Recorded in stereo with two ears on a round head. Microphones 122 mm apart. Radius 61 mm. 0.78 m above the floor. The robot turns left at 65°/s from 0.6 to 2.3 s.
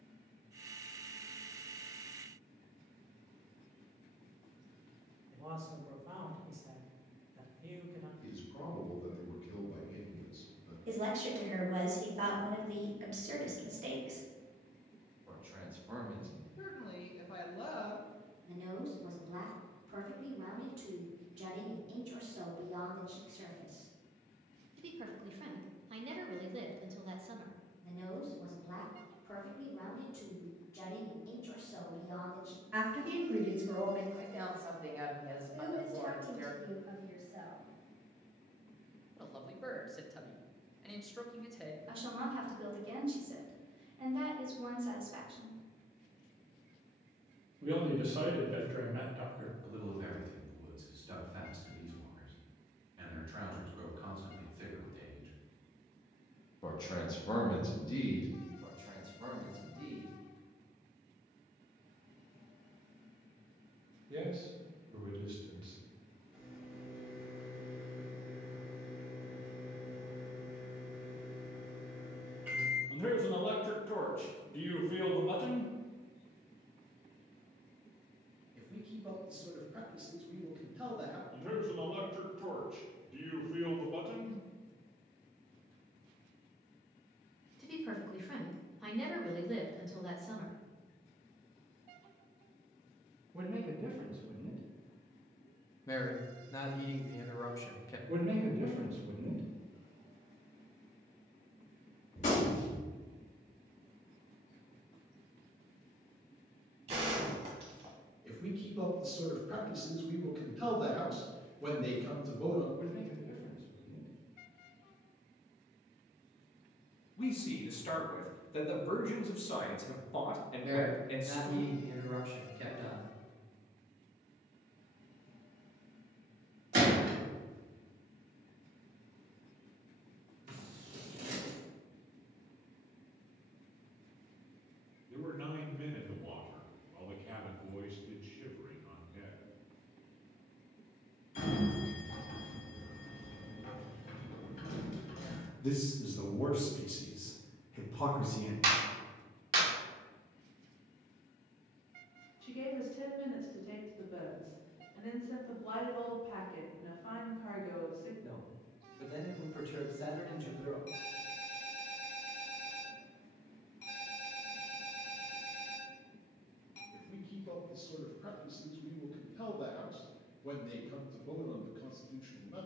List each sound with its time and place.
5.3 s a man speaking: 25° right (ahead or behind), 1.0 m
8.2 s a man speaking: 40° left (ahead or behind), 1.3 m
10.9 s a woman speaking: 55° right (ahead or behind), 1.2 m
15.3 s a man speaking: 15° right (ahead or behind), 0.8 m
16.6 s a woman speaking: 35° left (ahead or behind), 0.5 m
18.4 s a woman speaking: 50° right (ahead or behind), 1.9 m
24.8 s a woman speaking: 45° right (ahead or behind), 0.5 m
27.8 s a woman speaking: 20° left (ahead or behind), 1.0 m
32.7 s a woman speaking: 15° right (ahead or behind), 1.6 m
34.1 s a woman speaking: 15° right (ahead or behind), 0.8 m
35.5 s a woman speaking: 55° right (ahead or behind), 1.9 m
39.2 s a man speaking: centre (ahead or behind), 0.6 m
41.9 s a woman speaking: 40° right (ahead or behind), 1.0 m
47.6 s a man speaking: 40° right (ahead or behind), 0.8 m
49.6 s a man speaking: 40° right (ahead or behind), 1.7 m
56.6 s a man speaking: 30° left (ahead or behind), 0.6 m
58.6 s a man speaking: 35° right (ahead or behind), 0.9 m
64.1 s a man speaking: 35° right (ahead or behind), 1.2 m
66.3 s a microwave: 15° right (ahead or behind), 1.2 m
72.9 s a man speaking: 15° left (ahead or behind), 0.7 m
78.5 s a man speaking: 10° right (ahead or behind), 1.6 m
81.3 s a man speaking: 10° right (ahead or behind), 1.3 m
87.6 s a woman speaking: centre (ahead or behind), 0.9 m
93.3 s a man speaking: 10° right (ahead or behind), 0.7 m
95.9 s a man speaking: 25° left (ahead or behind), 0.6 m
98.1 s a man speaking: 50° right (ahead or behind), 1.2 m
102.2 s a gunshot: 55° left (ahead or behind), 1.5 m
106.9 s a gunshot: 50° right (ahead or behind), 1.3 m
108.2 s a man speaking: centre (ahead or behind), 1.2 m
112.8 s a man speaking: 75° left (ahead or behind), 1.5 m
117.2 s a man speaking: 40° left (ahead or behind), 0.8 m
120.6 s a man speaking: 50° right (ahead or behind), 1.5 m
126.7 s a gunshot: 70° right (ahead or behind), 1.7 m
130.5 s scissors: 60° right (ahead or behind), 1.7 m
135.1 s a man speaking: 20° right (ahead or behind), 0.8 m
141.3 s a sliding door: 55° left (ahead or behind), 0.9 m
145.6 s a man speaking: 40° left (ahead or behind), 0.8 m
148.6 s a clap: 75° right (ahead or behind), 1.5 m
152.4 s a woman speaking: 50° left (ahead or behind), 1.9 m
158.2 s a man speaking: 40° left (ahead or behind), 1.2 m
160.9 s a ringtone: 50° left (ahead or behind), 1.3 m
166.9 s a man speaking: 35° left (ahead or behind), 0.8 m